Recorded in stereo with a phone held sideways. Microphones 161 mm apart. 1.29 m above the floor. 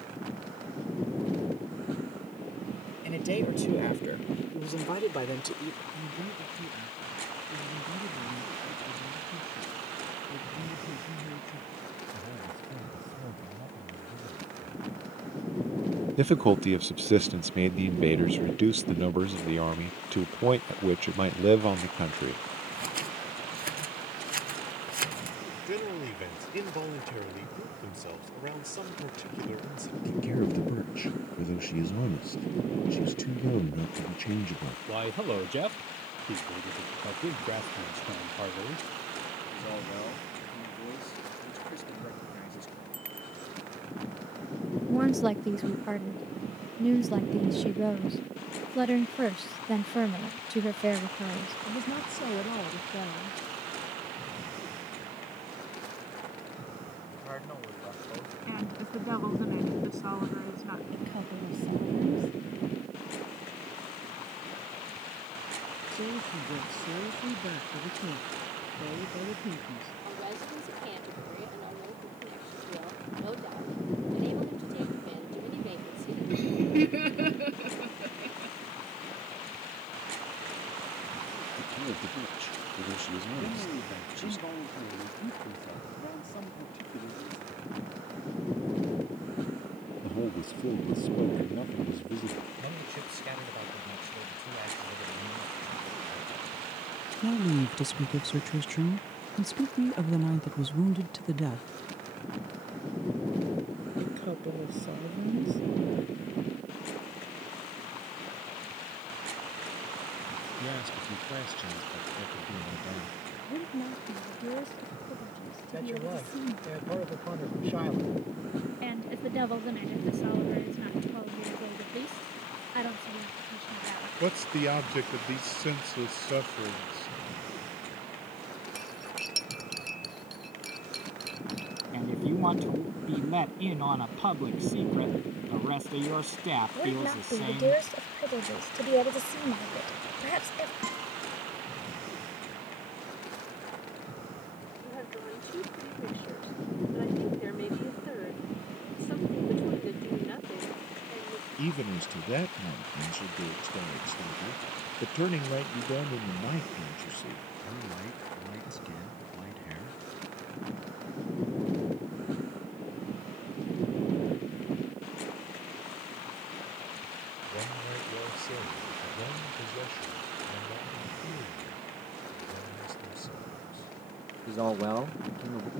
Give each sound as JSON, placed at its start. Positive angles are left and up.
{"t": 3.0, "sound": "a man speaking", "side_deg": 55}
{"t": 5.9, "sound": "a man speaking", "side_deg": -80}
{"t": 12.1, "sound": "a man speaking", "side_deg": -50}
{"t": 16.2, "sound": "a man speaking", "side_deg": -45}
{"t": 22.7, "sound": "scissors", "side_deg": -65}
{"t": 25.7, "sound": "a man speaking", "side_deg": -60}
{"t": 30.1, "sound": "a man speaking", "side_deg": 65}
{"t": 34.9, "sound": "a man speaking", "side_deg": -45}
{"t": 39.5, "sound": "a man speaking", "side_deg": 70}
{"t": 42.9, "sound": "a bicycle bell", "side_deg": -40}
{"t": 44.9, "sound": "a woman speaking", "side_deg": 0}
{"t": 51.6, "sound": "a woman speaking", "side_deg": 55}
{"t": 57.1, "sound": "a man speaking", "side_deg": 5}
{"t": 58.5, "sound": "a woman speaking", "side_deg": -20}
{"t": 60.9, "sound": "a woman speaking", "side_deg": -60}
{"t": 65.9, "sound": "a woman speaking", "side_deg": -55}
{"t": 70.0, "sound": "a woman speaking", "side_deg": -40}
{"t": 76.3, "sound": "laughter", "side_deg": -80}
{"t": 81.6, "sound": "a man speaking", "side_deg": -40}
{"t": 83.4, "sound": "a man speaking", "side_deg": 55}
{"t": 90.0, "sound": "a man speaking", "side_deg": 55}
{"t": 92.6, "sound": "a man speaking", "side_deg": -90}
{"t": 97.2, "sound": "a woman speaking", "side_deg": 0}
{"t": 104.0, "sound": "a woman speaking", "side_deg": -50}
{"t": 110.6, "sound": "a man speaking", "side_deg": -30}
{"t": 113.5, "sound": "a woman speaking", "side_deg": 50}
{"t": 115.7, "sound": "a man speaking", "side_deg": -10}
{"t": 118.8, "sound": "a woman speaking", "side_deg": -85}
{"t": 124.2, "sound": "a man speaking", "side_deg": -70}
{"t": 128.8, "sound": "cutlery clinking", "side_deg": 0}
{"t": 131.9, "sound": "a man speaking", "side_deg": -45}
{"t": 136.8, "sound": "a woman speaking", "side_deg": 50}
{"t": 140.8, "sound": "a guitar", "side_deg": -20}
{"t": 144.8, "sound": "a woman speaking", "side_deg": 10}
{"t": 151.6, "sound": "a man speaking", "side_deg": 55}
{"t": 157.6, "sound": "a man speaking", "side_deg": -5}
{"t": 167.5, "sound": "a man speaking", "side_deg": 70}
{"t": 174.5, "sound": "a man speaking", "side_deg": -20}